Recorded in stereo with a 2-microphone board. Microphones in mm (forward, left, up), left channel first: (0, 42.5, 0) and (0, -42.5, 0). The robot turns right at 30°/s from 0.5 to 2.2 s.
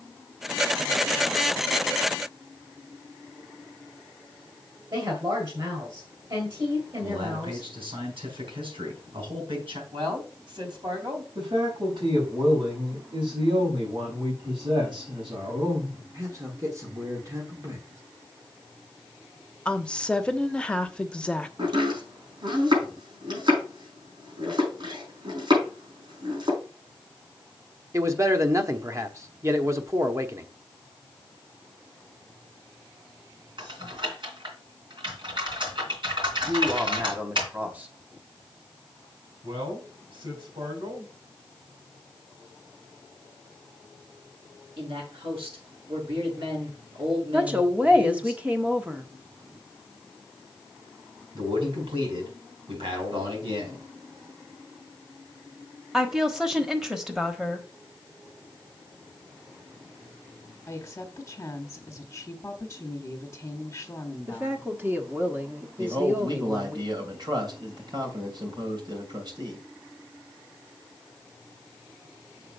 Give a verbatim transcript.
They have large mouths and teeth in their mouths. We'll add a page to scientific history. A whole big check. Well, said Sparkle, the faculty of willing is the only one we possess as our own. Perhaps I'll get some weird type of breakfast. Um, seven and a half exactly. It was better than nothing, perhaps, yet it was a poor awakening. You are mad on the cross. Well, said Sparkle. In that host were bearded men, old men. Such a way as we came over. The wooding completed, we paddled on again. I feel such an interest about her. I accept the chance as a cheap opportunity of attaining Schlangenbach. The faculty of willing is the, the old legal idea of a trust is the confidence imposed in a trustee.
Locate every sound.
4.9 s a woman speaking: 55° right (ahead or behind), 2.5 m
7.0 s a man speaking: 75° right (ahead or behind), 4 m
9.9 s a man speaking: 60° right (ahead or behind), 3.5 m
11.3 s a man speaking: 70° right (ahead or behind), 4 m
16.1 s a man speaking: 40° right (ahead or behind), 1.7 m
19.6 s a woman speaking: 10° left (ahead or behind), 0.7 m
21.6 s chopping: 55° right (ahead or behind), 5 m
27.9 s a man speaking: 35° right (ahead or behind), 0.9 m
33.6 s typing on a keyboard: 65° right (ahead or behind), 3 m
36.5 s a man speaking: 20° right (ahead or behind), 1.5 m
39.4 s a man speaking: 75° right (ahead or behind), 4.5 m
44.8 s a man speaking: 80° right, 5.5 m
47.3 s a woman speaking: 15° right (ahead or behind), 1.1 m
51.3 s a man speaking: 75° right (ahead or behind), 5 m
55.9 s a woman speaking: 5° right (ahead or behind), 1.2 m
60.7 s a woman speaking: 25° left (ahead or behind), 1.3 m
64.3 s a man speaking: 20° right (ahead or behind), 1.1 m
65.8 s a man speaking: 55° right (ahead or behind), 2.5 m